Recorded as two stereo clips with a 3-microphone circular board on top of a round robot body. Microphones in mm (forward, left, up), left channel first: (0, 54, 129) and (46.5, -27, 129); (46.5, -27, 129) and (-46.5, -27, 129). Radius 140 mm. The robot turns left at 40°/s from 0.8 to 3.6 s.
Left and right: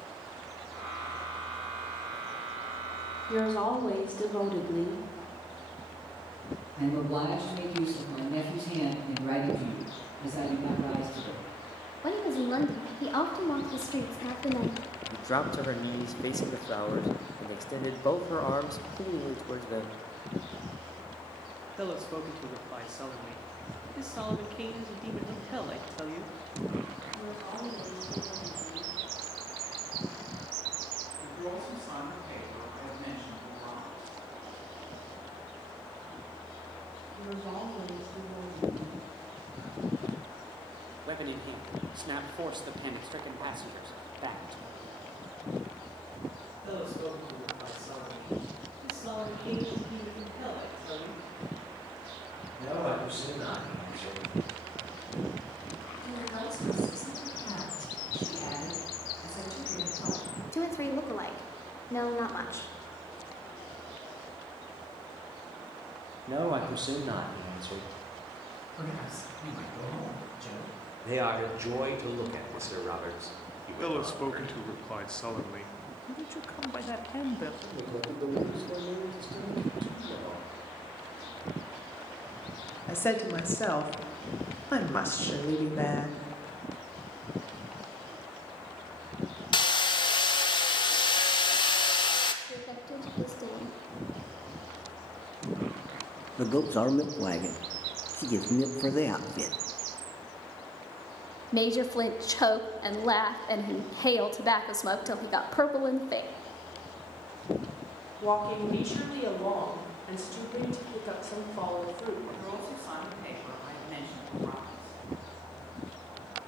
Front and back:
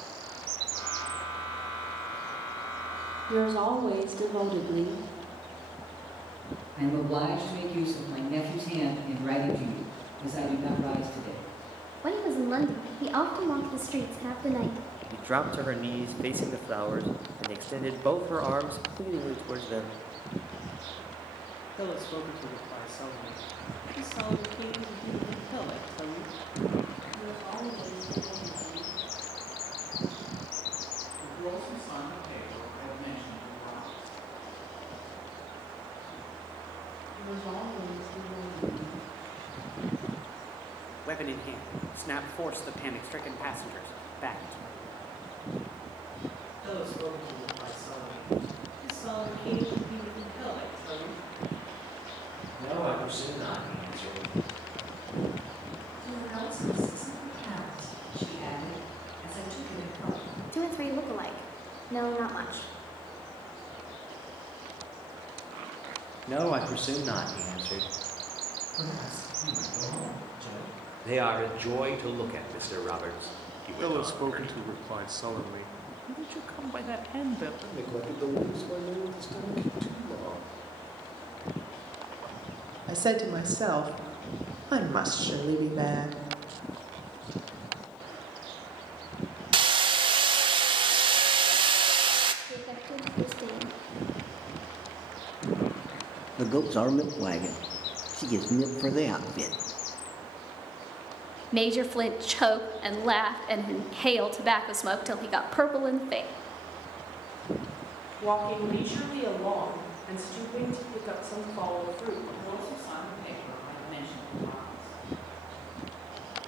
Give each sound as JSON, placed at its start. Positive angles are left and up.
{"t": 3.3, "sound": "a woman speaking", "azimuth_deg": -155, "distance_m": 1.3}
{"t": 6.8, "sound": "a man speaking", "azimuth_deg": -100, "distance_m": 7.0}
{"t": 12.0, "sound": "a woman speaking", "azimuth_deg": 130, "distance_m": 1.2}
{"t": 15.1, "sound": "a man speaking", "azimuth_deg": 120, "distance_m": 1.0}
{"t": 21.8, "sound": "a man speaking", "azimuth_deg": 20, "distance_m": 1.0}
{"t": 27.1, "sound": "a woman speaking", "azimuth_deg": -110, "distance_m": 5.5}
{"t": 31.2, "sound": "a woman speaking", "azimuth_deg": -15, "distance_m": 4.0}
{"t": 37.1, "sound": "a woman speaking", "azimuth_deg": -125, "distance_m": 7.0}
{"t": 41.1, "sound": "a man speaking", "azimuth_deg": -60, "distance_m": 1.3}
{"t": 46.6, "sound": "a man speaking", "azimuth_deg": -90, "distance_m": 6.5}
{"t": 52.6, "sound": "a man speaking", "azimuth_deg": -125, "distance_m": 6.5}
{"t": 56.0, "sound": "a woman speaking", "azimuth_deg": 75, "distance_m": 4.5}
{"t": 60.5, "sound": "a woman speaking", "azimuth_deg": 65, "distance_m": 1.6}
{"t": 66.3, "sound": "a man speaking", "azimuth_deg": -70, "distance_m": 1.1}
{"t": 68.8, "sound": "a man speaking", "azimuth_deg": -155, "distance_m": 4.0}
{"t": 71.0, "sound": "a man speaking", "azimuth_deg": -115, "distance_m": 1.9}
{"t": 73.8, "sound": "a man speaking", "azimuth_deg": -160, "distance_m": 1.1}
{"t": 76.1, "sound": "a woman speaking", "azimuth_deg": 135, "distance_m": 1.0}
{"t": 77.6, "sound": "a man speaking", "azimuth_deg": -85, "distance_m": 2.5}
{"t": 82.9, "sound": "a woman speaking", "azimuth_deg": 175, "distance_m": 1.3}
{"t": 89.5, "sound": "hammering", "azimuth_deg": 155, "distance_m": 0.7}
{"t": 92.4, "sound": "a woman speaking", "azimuth_deg": 165, "distance_m": 1.5}
{"t": 96.4, "sound": "a man speaking", "azimuth_deg": 75, "distance_m": 0.8}
{"t": 101.5, "sound": "a woman speaking", "azimuth_deg": 95, "distance_m": 0.9}
{"t": 108.2, "sound": "a woman speaking", "azimuth_deg": 65, "distance_m": 2.5}
{"t": 112.3, "sound": "a woman speaking", "azimuth_deg": 10, "distance_m": 3.5}